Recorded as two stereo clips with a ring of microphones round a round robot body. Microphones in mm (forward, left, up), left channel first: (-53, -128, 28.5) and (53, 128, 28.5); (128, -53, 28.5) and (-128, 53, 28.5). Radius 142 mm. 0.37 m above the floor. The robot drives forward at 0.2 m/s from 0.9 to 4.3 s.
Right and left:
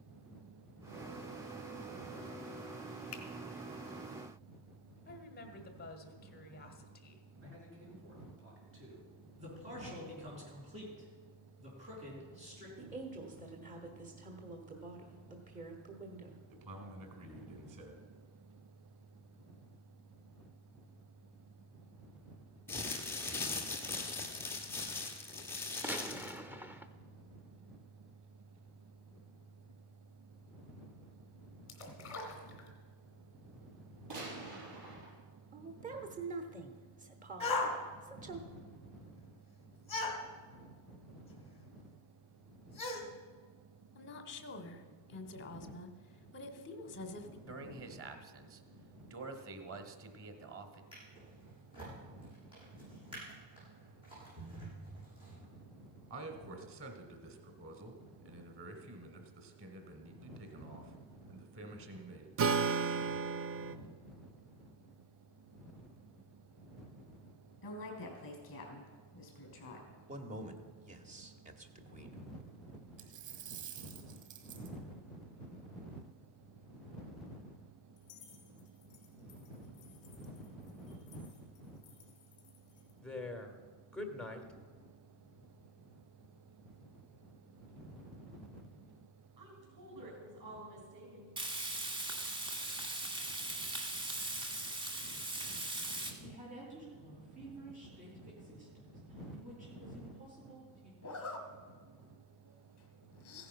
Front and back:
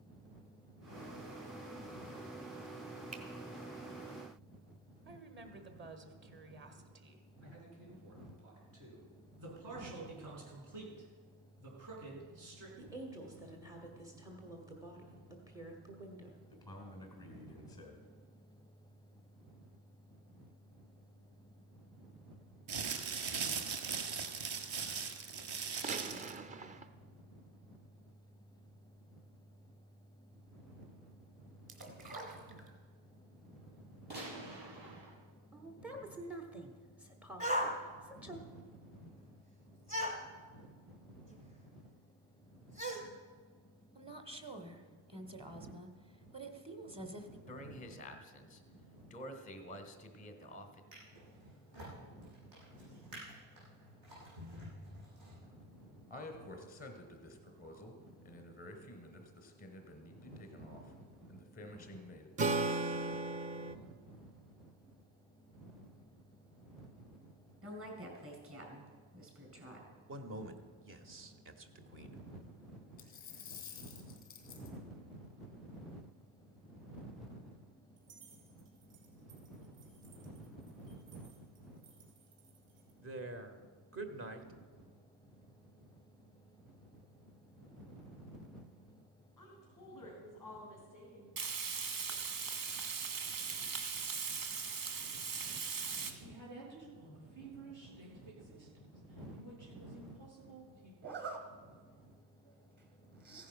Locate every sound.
3.1 s a finger snap: 140° right, 1.3 m
5.0 s a woman speaking: 160° right, 1.6 m
7.4 s a man speaking: 115° left, 5 m
9.4 s a man speaking: 135° left, 5 m
12.8 s a woman speaking: 90° left, 1.4 m
16.5 s a man speaking: 55° left, 3 m
22.7 s crumpling: 165° left, 1.4 m
25.8 s a gunshot: 140° left, 0.7 m
31.7 s a splash: 145° right, 2.5 m
34.1 s a gunshot: 100° left, 6 m
35.5 s a woman speaking: 75° left, 1.0 m
37.4 s a shout: 165° right, 1.6 m
44.0 s a woman speaking: 140° right, 1.2 m
47.5 s a man speaking: 35° left, 1.4 m
50.9 s a drawer: 140° left, 7.5 m
56.1 s a man speaking: 30° left, 2 m
62.4 s a guitar: 100° left, 0.5 m
67.6 s a woman speaking: 160° right, 4 m
70.1 s a man speaking: 125° left, 1.2 m
73.0 s a dropped coin: 40° left, 2 m
78.0 s keys jangling: 140° right, 5 m
83.0 s a woman speaking: 160° left, 1.4 m
89.4 s a woman speaking: 55° left, 3.5 m
91.4 s frying: 140° left, 1.5 m
96.2 s a woman speaking: 130° left, 7 m
101.0 s a zipper: 150° right, 1.7 m